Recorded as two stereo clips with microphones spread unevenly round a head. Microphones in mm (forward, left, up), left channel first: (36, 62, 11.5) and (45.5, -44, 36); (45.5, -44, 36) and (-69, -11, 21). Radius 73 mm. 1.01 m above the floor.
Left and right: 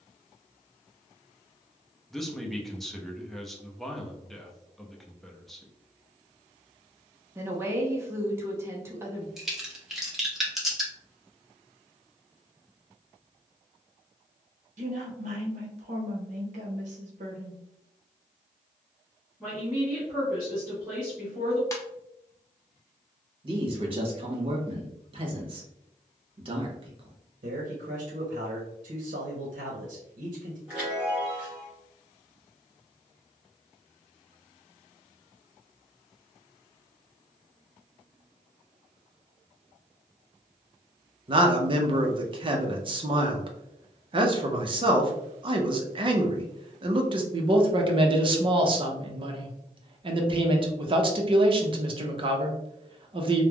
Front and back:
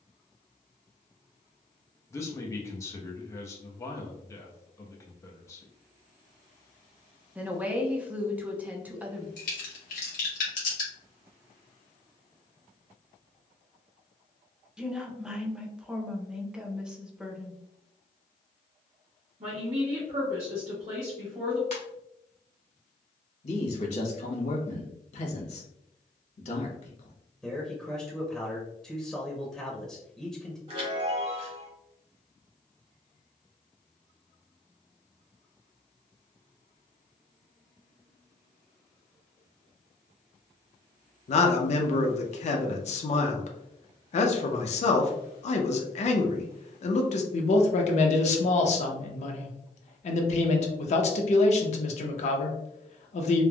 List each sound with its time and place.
2.1 s a man speaking: 35° left, 0.6 m
7.3 s a woman speaking: 155° right, 0.6 m
9.4 s a crack: 5° right, 0.9 m
14.8 s a woman speaking: 115° right, 0.7 m
19.4 s a woman speaking: 170° right, 0.9 m
21.7 s a ringtone: 30° left, 0.9 m
23.4 s a man speaking: 45° right, 1.1 m
27.4 s a man speaking: 105° right, 0.7 m
30.7 s a chime: 155° right, 1.3 m
41.3 s a man speaking: 40° right, 0.6 m
47.3 s a man speaking: 40° right, 0.7 m